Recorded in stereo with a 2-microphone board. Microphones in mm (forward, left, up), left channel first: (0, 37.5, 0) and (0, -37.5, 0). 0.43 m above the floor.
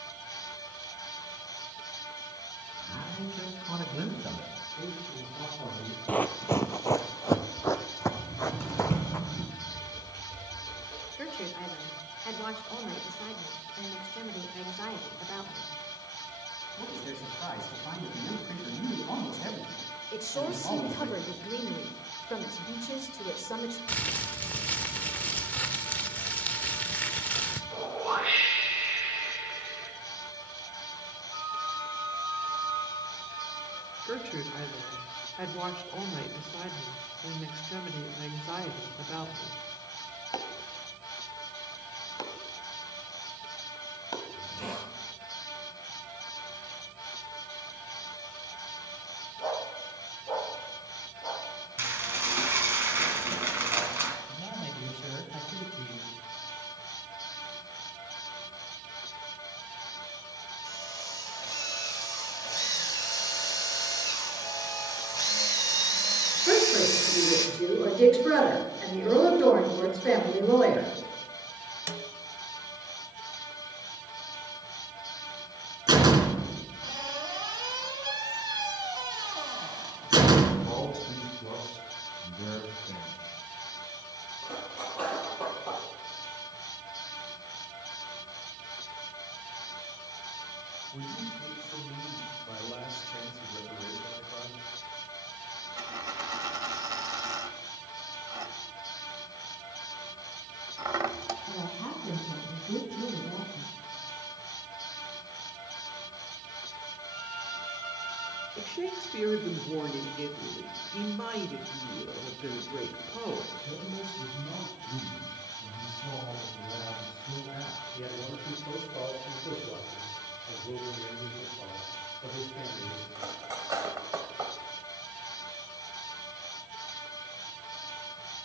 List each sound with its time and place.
2.8 s a man speaking: centre (ahead or behind), 4 m; by 4.5 s 25° right (ahead or behind), 2.0 m
4.8 s a man speaking: 35° left (ahead or behind), 9 m
6.1 s running footsteps: 20° left (ahead or behind), 0.5 m; by 9.2 s 35° left (ahead or behind), 1.5 m
8.2 s a cupboard door: 35° left (ahead or behind), 4 m
9.6 s typing on a keyboard: 50° left (ahead or behind), 7.5 m
11.2 s a woman speaking: 5° left (ahead or behind), 1.4 m
16.8 s a man speaking: 45° left (ahead or behind), 3.5 m
20.1 s a woman speaking: 45° left (ahead or behind), 1.2 m
23.9 s crumpling: 20° left (ahead or behind), 0.8 m
27.7 s a whoosh: 15° right (ahead or behind), 4 m
31.3 s a flute: 75° left (ahead or behind), 1.4 m
34.1 s a woman speaking: 10° right (ahead or behind), 1.2 m
40.3 s chopping: 75° left (ahead or behind), 1.4 m
44.3 s a hiss: centre (ahead or behind), 3 m
49.4 s a dog barking: 55° left (ahead or behind), 5.5 m
51.8 s dishes clattering: 30° right (ahead or behind), 3 m
54.3 s a man speaking: 5° right (ahead or behind), 2.5 m
60.6 s a drill: 55° left (ahead or behind), 3.5 m
66.5 s a woman speaking: 10° left (ahead or behind), 5.5 m
71.9 s a snare drum: 35° right (ahead or behind), 0.6 m
75.9 s a door slam: 65° right (ahead or behind), 3 m
80.6 s a man speaking: 70° left (ahead or behind), 3.5 m
84.4 s cutlery clinking: 30° left (ahead or behind), 7 m
90.9 s a man speaking: 55° left (ahead or behind), 2.5 m
95.8 s a dropped coin: 55° right (ahead or behind), 0.9 m
101.5 s a woman speaking: 60° left (ahead or behind), 3 m
107.0 s a violin: 25° left (ahead or behind), 9 m
108.6 s a woman speaking: 5° right (ahead or behind), 1.1 m
113.6 s a man speaking: 80° left, 5.5 m
117.9 s a man speaking: 35° left (ahead or behind), 8 m
123.2 s cutlery clinking: 50° right (ahead or behind), 1.4 m